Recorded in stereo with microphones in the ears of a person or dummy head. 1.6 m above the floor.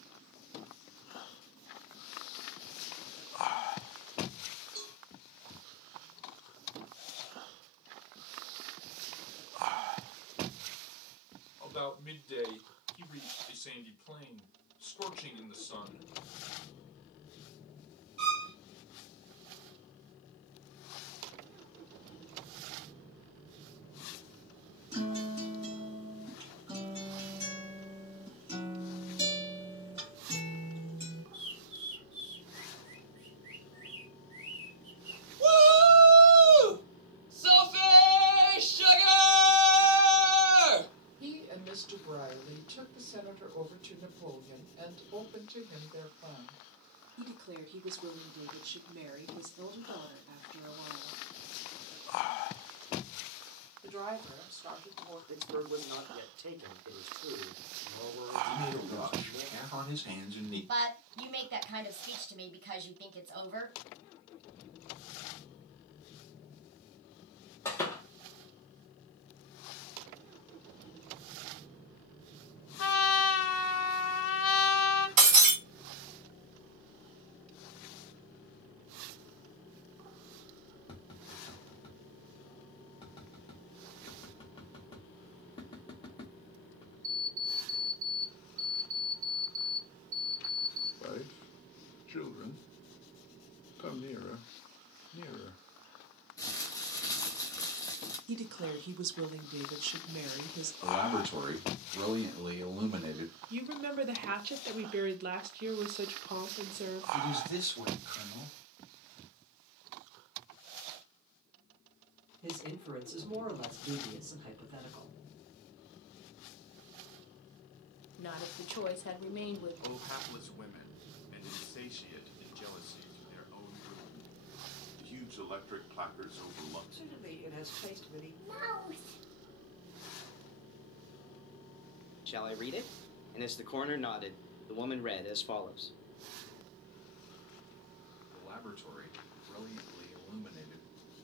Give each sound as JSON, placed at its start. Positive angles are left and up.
{"t": 4.8, "sound": "a cowbell", "side_deg": -10, "distance_m": 0.9}
{"t": 11.6, "sound": "a man speaking", "side_deg": 40, "distance_m": 1.1}
{"t": 18.2, "sound": "a violin", "side_deg": -35, "distance_m": 1.0}
{"t": 24.9, "sound": "a guitar", "side_deg": -30, "distance_m": 2.0}
{"t": 31.3, "sound": "a bird", "side_deg": -45, "distance_m": 1.5}
{"t": 35.4, "sound": "a shout", "side_deg": -70, "distance_m": 1.1}
{"t": 41.2, "sound": "a woman speaking", "side_deg": -45, "distance_m": 1.3}
{"t": 47.2, "sound": "a woman speaking", "side_deg": -85, "distance_m": 0.8}
{"t": 53.8, "sound": "a woman speaking", "side_deg": -35, "distance_m": 1.1}
{"t": 55.3, "sound": "a man speaking", "side_deg": -80, "distance_m": 0.9}
{"t": 58.5, "sound": "a man speaking", "side_deg": -30, "distance_m": 1.4}
{"t": 60.7, "sound": "a woman speaking", "side_deg": -60, "distance_m": 1.2}
{"t": 67.7, "sound": "a door slam", "side_deg": 10, "distance_m": 0.8}
{"t": 72.8, "sound": "a trumpet", "side_deg": 80, "distance_m": 0.6}
{"t": 75.2, "sound": "breaking glass", "side_deg": -45, "distance_m": 1.1}
{"t": 80.9, "sound": "tapping", "side_deg": 25, "distance_m": 0.7}
{"t": 87.0, "sound": "an alarm clock", "side_deg": -45, "distance_m": 1.5}
{"t": 91.0, "sound": "a man speaking", "side_deg": 40, "distance_m": 0.6}
{"t": 96.4, "sound": "crumpling", "side_deg": 15, "distance_m": 0.6}
{"t": 98.3, "sound": "a woman speaking", "side_deg": -70, "distance_m": 0.6}
{"t": 100.8, "sound": "a man speaking", "side_deg": -35, "distance_m": 0.8}
{"t": 103.5, "sound": "a woman speaking", "side_deg": -45, "distance_m": 0.6}
{"t": 107.1, "sound": "a man speaking", "side_deg": -30, "distance_m": 1.3}
{"t": 112.4, "sound": "a man speaking", "side_deg": -50, "distance_m": 1.3}
{"t": 118.2, "sound": "a woman speaking", "side_deg": 60, "distance_m": 0.7}
{"t": 119.8, "sound": "a man speaking", "side_deg": 65, "distance_m": 0.7}
{"t": 125.0, "sound": "a man speaking", "side_deg": -35, "distance_m": 1.0}
{"t": 126.9, "sound": "a man speaking", "side_deg": 40, "distance_m": 1.1}
{"t": 128.4, "sound": "a child speaking", "side_deg": -40, "distance_m": 0.8}
{"t": 132.3, "sound": "a man speaking", "side_deg": 35, "distance_m": 0.6}
{"t": 138.3, "sound": "a man speaking", "side_deg": 10, "distance_m": 0.7}